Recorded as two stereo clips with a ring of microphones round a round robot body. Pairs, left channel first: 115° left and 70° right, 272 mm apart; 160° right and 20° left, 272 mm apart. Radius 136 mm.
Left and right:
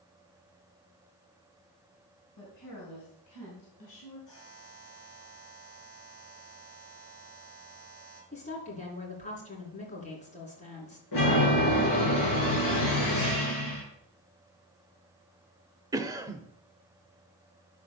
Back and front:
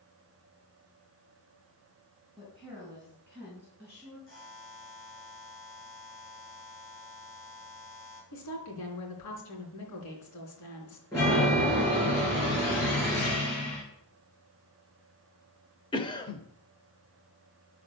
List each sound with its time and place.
2.4 s a woman speaking: 115° left, 3 m; by 4.2 s 120° left, 5 m
4.3 s a buzzer: 155° left, 6.5 m
8.3 s a woman speaking: straight behind, 3.5 m
11.1 s a chime: 125° left, 6.5 m
15.9 s a cough: 120° right, 0.8 m